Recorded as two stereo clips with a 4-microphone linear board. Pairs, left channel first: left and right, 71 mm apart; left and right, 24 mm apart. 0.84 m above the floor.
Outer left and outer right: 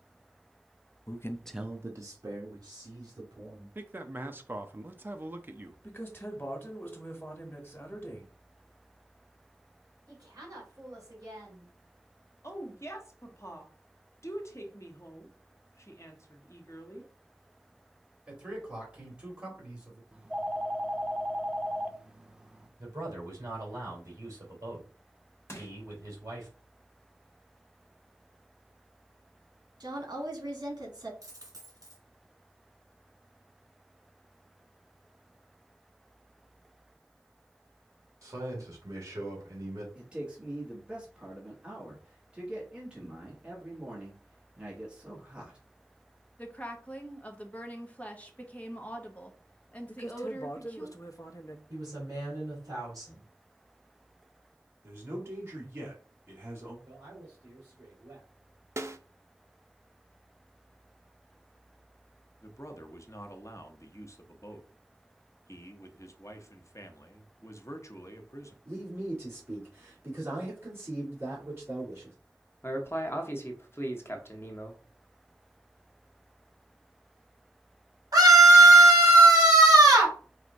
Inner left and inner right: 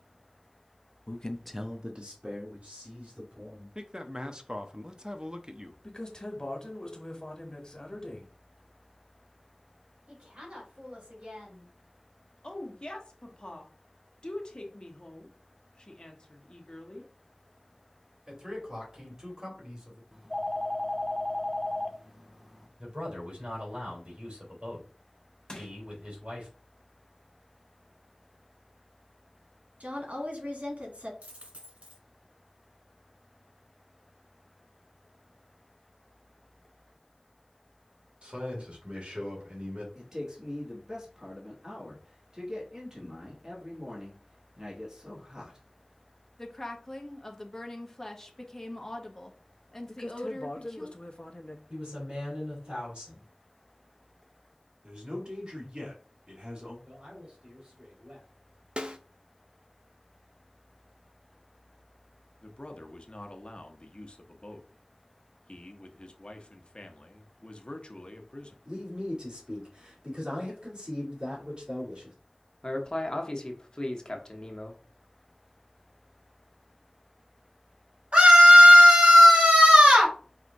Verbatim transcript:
Who can tell the despair which sees the porn? Take that mask off and let's have a look at you. Because Ted Barton was to have fought him next Saturday. He cannot fool us again. Oh, yes, Papa. Do take me home, she answered eagerly. At three o'clock came two companies of... The brother was not allowed the use of a boat. He, with his wife... John always resented such... Scientists may show up and emit... It takes me the best part of an hour to get into mine every morning, and I get so hot. The crackling of the burning flesh became audible, and because the odor... Peculiar... Was to have fought him that he was a man in a thousand. There's no danger yet. It has only... Well, I will steer straight west. The brother was not allowed the use of a boat. He, with his wife and family, was virtually a prisoner. Leave me to speak, because I have conceived that which thou wishest. My reply obviously pleased Captain Nemo.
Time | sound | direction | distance
1.1 | a man speaking | 45° left (ahead or behind) | 0.6 m
3.8 | a man speaking | 30° right (ahead or behind) | 0.6 m
5.8 | a man speaking | 30° left (ahead or behind) | 1.2 m
10.1 | a woman speaking | 50° right (ahead or behind) | 3 m
12.4 | a woman speaking | 40° left (ahead or behind) | 0.9 m
18.3 | a man speaking | 20° right (ahead or behind) | 2.5 m
20.1 | a phone ringing | 10° right (ahead or behind) | 0.5 m
22.8 | a man speaking | 45° right (ahead or behind) | 3.5 m
25.5 | crushing | 35° left (ahead or behind) | 1.3 m
29.8 | a woman speaking | 65° right (ahead or behind) | 1.9 m
31.2 | a dropped coin | 55° right (ahead or behind) | 1.8 m
38.2 | a man speaking | 45° right (ahead or behind) | 2 m
40.0 | a man speaking | 15° right (ahead or behind) | 1.5 m
46.4 | a woman speaking | 20° left (ahead or behind) | 0.7 m
49.9 | a man speaking | 50° left (ahead or behind) | 0.8 m
51.7 | a woman speaking | 55° right (ahead or behind) | 2.5 m
54.8 | a man speaking | 35° right (ahead or behind) | 2.5 m
56.9 | a man speaking | 30° right (ahead or behind) | 3 m
58.8 | a snare drum | 40° right (ahead or behind) | 0.6 m
62.4 | a man speaking | 45° left (ahead or behind) | 0.7 m
68.7 | a man speaking | 35° right (ahead or behind) | 2.5 m
72.6 | a man speaking | 35° left (ahead or behind) | 0.9 m
78.1 | a scream | 55° right (ahead or behind) | 2.5 m